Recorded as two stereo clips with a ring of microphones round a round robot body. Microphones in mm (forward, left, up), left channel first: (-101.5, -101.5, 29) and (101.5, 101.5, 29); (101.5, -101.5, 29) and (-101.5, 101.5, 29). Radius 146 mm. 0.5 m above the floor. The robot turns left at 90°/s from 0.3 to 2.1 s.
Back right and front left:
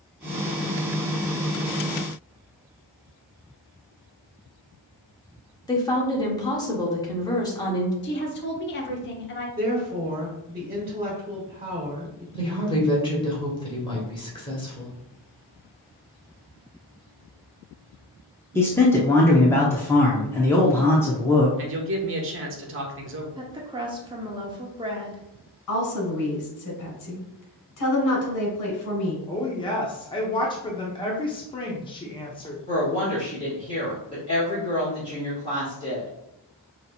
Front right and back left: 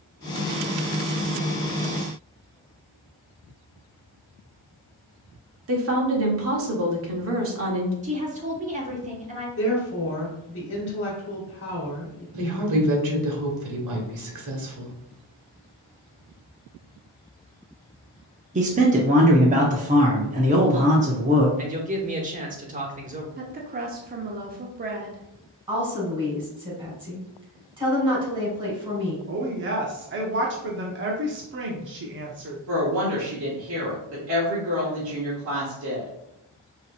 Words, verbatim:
They found it impossible to converse uninterrupted. She has told me everything, and I Therefore, the intellectual power is He hardly ventured to hope that he might be successful. He spent it wandering about the farm and the old haunts of wood. And you'll give me a chance to talk things over. Cut the crust from a loaf of bread. Also, Louise, said Patsy, tell them not to lay a plate for me. Oh, yes, I watch for them every spring, she answered. For a wonder she didn't hear her, but every girl in the junior class did.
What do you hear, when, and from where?
5.7 s a woman speaking: 150° left, 1.4 m
8.0 s a woman speaking: 170° right, 1.1 m
9.6 s a woman speaking: 15° right, 1.4 m
12.3 s a woman speaking: 150° left, 1.8 m
18.6 s a man speaking: 155° left, 0.8 m
21.6 s a man speaking: 75° left, 1.1 m
23.4 s a woman speaking: 105° left, 0.9 m
25.7 s a woman speaking: 150° right, 2.5 m
29.3 s a woman speaking: 160° left, 0.8 m
32.7 s a woman speaking: 160° left, 1.4 m